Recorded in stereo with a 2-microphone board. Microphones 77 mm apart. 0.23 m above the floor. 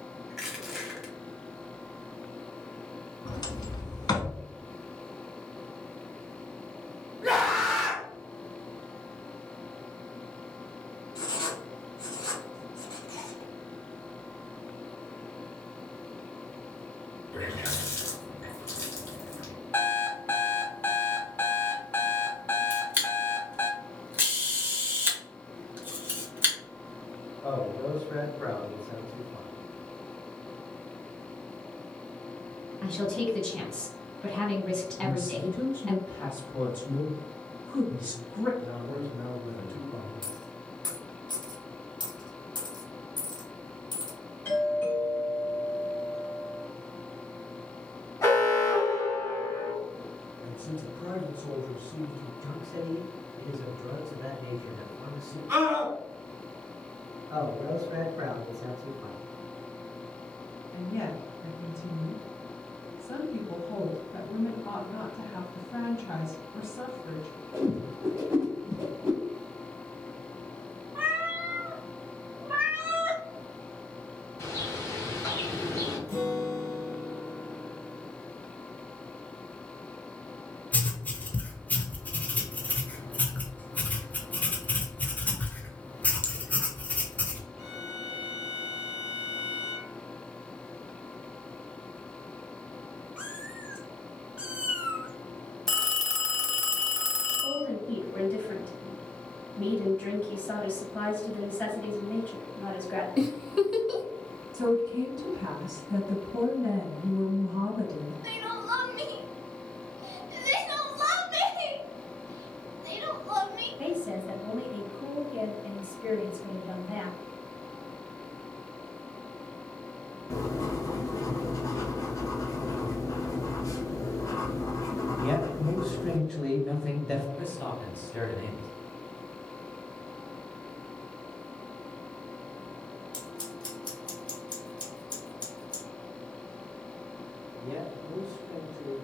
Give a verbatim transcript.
Oh, those red brownies sound too fun. I shall take the chance, but having risked everything. Mosquitoes and passports, no. Goodness gracious. Now, where's Mel with a two-bomb? And since a private soldier seems to be drunk steady, it is of drugs of that nature that pharmacy. Ah! Oh, rose red brown is not too fun. And yet, I continue, some people hold that women ought not to have the franchise or suffrage. Indifferent. Meat and drink he sought as supplies to the necessities of nature, not as gratitude. So it came to pass that the poor men who were Mohammedan. They don't love me! They don't love me! They don't love me! Faye says that only a cool head and experience would have done that. Yet, most strangely, nothing definitely stopped and stirred in him. Yet, most strangely,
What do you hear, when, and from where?
0.3 s crushing: 5° right (ahead or behind), 0.9 m
3.2 s a sliding door: 65° left (ahead or behind), 0.6 m
7.2 s a scream: 5° right (ahead or behind), 0.9 m
11.2 s writing: 65° left (ahead or behind), 0.9 m
17.3 s a running tap: 35° left (ahead or behind), 1.3 m
19.7 s an alarm clock: 25° left (ahead or behind), 0.6 m
22.7 s a camera shutter: 25° right (ahead or behind), 1.1 m
27.4 s a man speaking: 20° left (ahead or behind), 1.1 m
32.8 s a woman speaking: 10° left (ahead or behind), 1.5 m
35.0 s a woman speaking: 25° left (ahead or behind), 1.3 m
38.6 s a man speaking: 30° left (ahead or behind), 1.4 m
40.2 s a dropped coin: 70° left (ahead or behind), 1.4 m
44.5 s a doorbell: 25° left (ahead or behind), 1.9 m
48.2 s an alarm: 40° left (ahead or behind), 1.9 m
50.4 s a man speaking: 20° left (ahead or behind), 1.4 m
52.4 s a man speaking: 45° right (ahead or behind), 1.9 m
55.5 s a scream: 20° right (ahead or behind), 1.9 m
57.3 s a man speaking: 50° right (ahead or behind), 1.5 m
60.7 s a woman speaking: 35° left (ahead or behind), 1.5 m
67.5 s a whoosh: 30° right (ahead or behind), 1.5 m
71.0 s a cat meowing: 25° right (ahead or behind), 0.8 m
74.4 s a bird: 35° left (ahead or behind), 2.0 m
76.1 s a guitar: 35° left (ahead or behind), 1.8 m
80.7 s writing: 20° left (ahead or behind), 0.7 m
87.6 s a violin: 45° right (ahead or behind), 1.8 m
93.2 s a cat meowing: 15° right (ahead or behind), 0.7 m
95.7 s a phone ringing: 5° left (ahead or behind), 0.6 m
97.4 s a woman speaking: 20° left (ahead or behind), 1.2 m
103.2 s a giggle: 5° right (ahead or behind), 0.8 m
104.5 s a woman speaking: 55° right (ahead or behind), 1.8 m
108.2 s crying: 45° right (ahead or behind), 0.7 m
113.8 s a woman speaking: 15° right (ahead or behind), 0.9 m
120.3 s writing: 45° left (ahead or behind), 0.7 m
125.2 s a man speaking: 5° left (ahead or behind), 1.2 m
127.4 s a man speaking: 25° left (ahead or behind), 1.1 m
133.1 s scissors: 75° left (ahead or behind), 1.5 m
137.6 s a man speaking: 15° right (ahead or behind), 1.5 m